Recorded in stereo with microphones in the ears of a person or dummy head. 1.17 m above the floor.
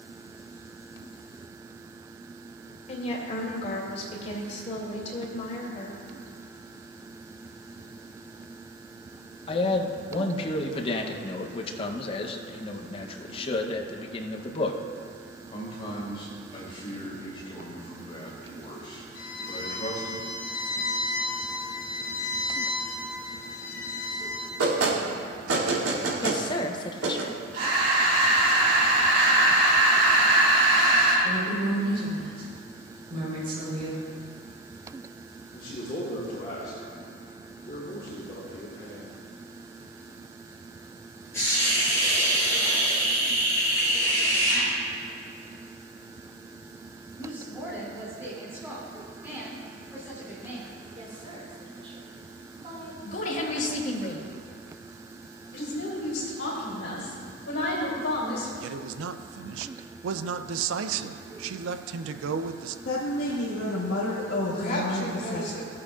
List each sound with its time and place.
2.9 s a woman speaking: 40° left (ahead or behind), 2.5 m
9.5 s a man speaking: 35° left (ahead or behind), 0.9 m
15.5 s a man speaking: 25° left (ahead or behind), 3 m
19.1 s a violin: 50° left (ahead or behind), 1.1 m
24.6 s knocking: 80° right, 3 m
26.2 s a woman speaking: 30° left (ahead or behind), 0.8 m
27.5 s breathing: 60° right (ahead or behind), 3.5 m
31.2 s a woman speaking: 35° right (ahead or behind), 4 m
35.5 s a man speaking: 25° left (ahead or behind), 1.8 m
41.3 s a hiss: 15° left (ahead or behind), 4 m
47.1 s a woman speaking: 15° right (ahead or behind), 3 m
51.0 s a woman speaking: 35° right (ahead or behind), 2 m
53.0 s a woman speaking: 50° left (ahead or behind), 1.8 m
55.5 s a woman speaking: 75° left (ahead or behind), 3.5 m
58.6 s a man speaking: 75° right (ahead or behind), 0.6 m
62.9 s a woman speaking: 75° left (ahead or behind), 1.7 m
64.5 s a woman speaking: 50° left (ahead or behind), 3.5 m